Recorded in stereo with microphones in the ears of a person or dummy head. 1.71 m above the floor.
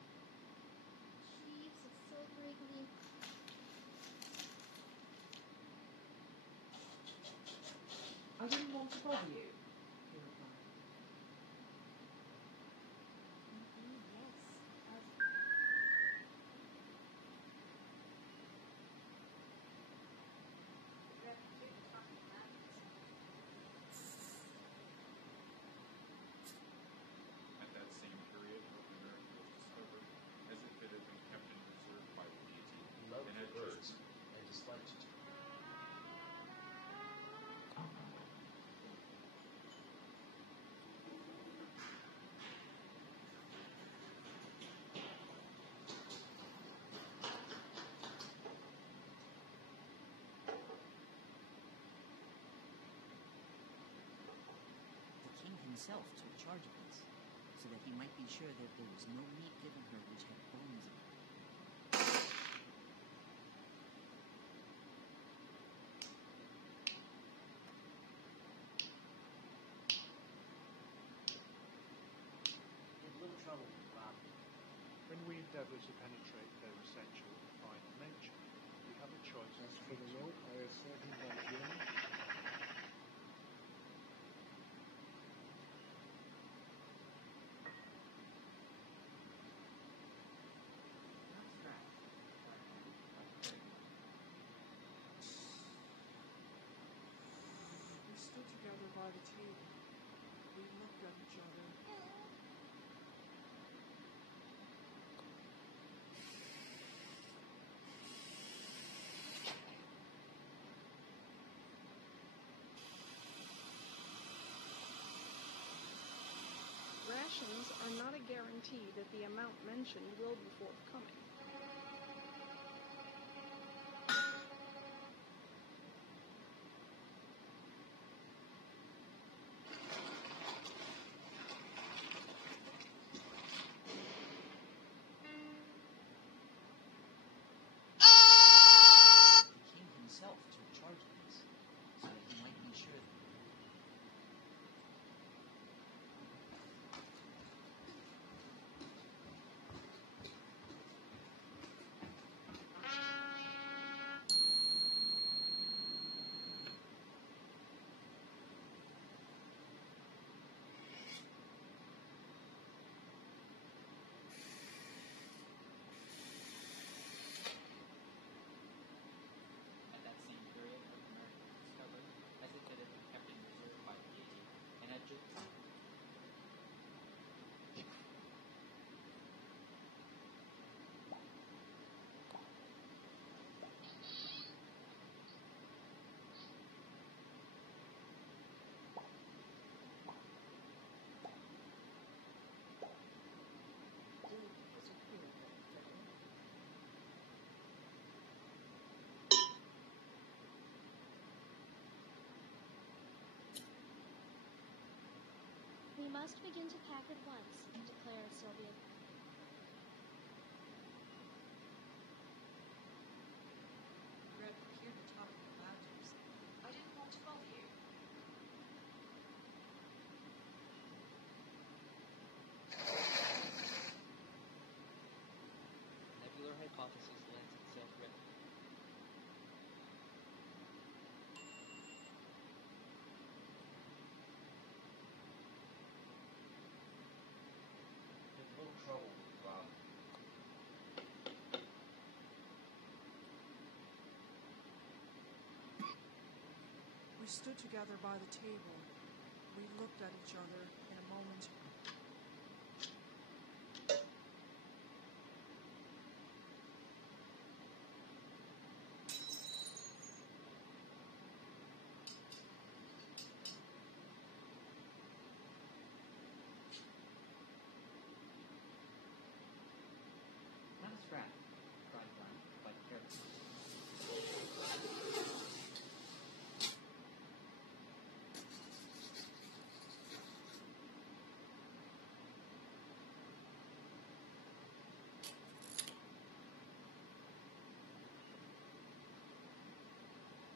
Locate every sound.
1.2 s a woman speaking: 45° left (ahead or behind), 1.9 m; by 2.9 s 25° left (ahead or behind), 1.2 m
3.0 s crumpling: 60° left (ahead or behind), 3 m
6.7 s chopping: 45° left (ahead or behind), 7.5 m
8.4 s a woman speaking: 40° right (ahead or behind), 3 m
13.5 s a woman speaking: 45° left (ahead or behind), 2 m
15.2 s an alarm: 20° right (ahead or behind), 4.5 m
21.1 s a woman speaking: 55° right (ahead or behind), 5.5 m
23.9 s a hiss: 70° right (ahead or behind), 1.8 m
27.6 s a man speaking: 55° right (ahead or behind), 2.5 m
33.0 s a man speaking: 25° left (ahead or behind), 7 m
35.1 s a trumpet: 30° right (ahead or behind), 5 m
37.8 s a running tap: 40° left (ahead or behind), 1.4 m
41.8 s running footsteps: 65° right (ahead or behind), 5 m; by 48.3 s centre (ahead or behind), 5.5 m
48.4 s a clink: 55° right (ahead or behind), 3.5 m
55.2 s a man speaking: 65° right (ahead or behind), 0.5 m
61.9 s a gunshot: 60° right (ahead or behind), 2 m
66.0 s a finger snap: 15° right (ahead or behind), 0.5 m
73.0 s a man speaking: 10° right (ahead or behind), 4.5 m
75.1 s a man speaking: 5° right (ahead or behind), 1.5 m
79.6 s a man speaking: 10° left (ahead or behind), 2.5 m
80.9 s writing: 20° right (ahead or behind), 6.5 m
87.7 s a piano: 40° right (ahead or behind), 1.1 m
91.3 s a man speaking: 70° right (ahead or behind), 2.5 m
93.4 s tearing paper: 70° left (ahead or behind), 0.8 m
95.2 s snoring: 65° left (ahead or behind), 4 m
98.1 s a woman speaking: 55° left (ahead or behind), 1.6 m
101.9 s a child speaking: 30° right (ahead or behind), 1.8 m
106.1 s a squeak: 10° left (ahead or behind), 6 m
112.8 s a hair dryer: 40° right (ahead or behind), 4.5 m
117.0 s a woman speaking: 45° left (ahead or behind), 0.6 m
121.4 s a violin: 20° right (ahead or behind), 5.5 m
124.1 s hammering: 80° left, 2.5 m
129.7 s crumpling: 20° right (ahead or behind), 6 m
133.8 s an explosion: 10° left (ahead or behind), 7.5 m
135.2 s a piano: 5° left (ahead or behind), 9 m
138.0 s a scream: 30° left (ahead or behind), 0.8 m
139.5 s a man speaking: 25° left (ahead or behind), 2 m
142.0 s a drawer: 20° left (ahead or behind), 7.5 m
146.5 s footsteps: 50° left (ahead or behind), 6 m; by 152.6 s 10° left (ahead or behind), 8.5 m
152.7 s a trumpet: 65° left (ahead or behind), 3 m
154.3 s a chime: 30° right (ahead or behind), 0.5 m
160.6 s cutlery clinking: 15° left (ahead or behind), 4 m
164.3 s a squeak: 60° left (ahead or behind), 2.5 m
169.9 s a man speaking: 35° right (ahead or behind), 2 m
175.3 s a door slam: 10° right (ahead or behind), 6 m
177.8 s breathing: 10° right (ahead or behind), 0.6 m
181.1 s a pop: 75° left (ahead or behind), 1.9 m
183.8 s a squeak: 25° right (ahead or behind), 2.5 m
189.0 s a pop: 30° right (ahead or behind), 5 m
194.3 s a woman speaking: 60° right (ahead or behind), 1.7 m
199.3 s a cowbell: 40° right (ahead or behind), 0.7 m
203.4 s scissors: 35° left (ahead or behind), 0.9 m
206.0 s a woman speaking: 25° right (ahead or behind), 1.0 m
207.8 s a snare drum: 45° right (ahead or behind), 2.5 m
214.2 s a woman speaking: 60° right (ahead or behind), 2.0 m
216.6 s a woman speaking: 5° left (ahead or behind), 9 m
222.7 s a sliding door: 20° left (ahead or behind), 0.7 m
226.1 s a man speaking: 40° left (ahead or behind), 0.9 m
231.3 s a chime: centre (ahead or behind), 1.4 m
238.3 s a man speaking: 30° right (ahead or behind), 6.5 m
241.0 s knocking: 25° left (ahead or behind), 2.0 m
245.8 s a cough: 40° right (ahead or behind), 0.5 m
247.2 s a woman speaking: 70° right (ahead or behind), 0.9 m
251.6 s ticking: 85° left, 1.4 m
253.9 s a cowbell: 65° right (ahead or behind), 0.5 m
259.1 s dishes clattering: 70° right (ahead or behind), 5.5 m
262.1 s dishes clattering: 15° left (ahead or behind), 1.5 m
266.6 s tearing paper: 15° left (ahead or behind), 6 m
270.8 s a man speaking: 45° left (ahead or behind), 2.5 m
273.1 s a zipper: 30° left (ahead or behind), 6.5 m
275.8 s cutlery clinking: 35° right (ahead or behind), 2.5 m
278.3 s writing: 60° left (ahead or behind), 4 m
285.2 s a camera shutter: 65° right (ahead or behind), 3 m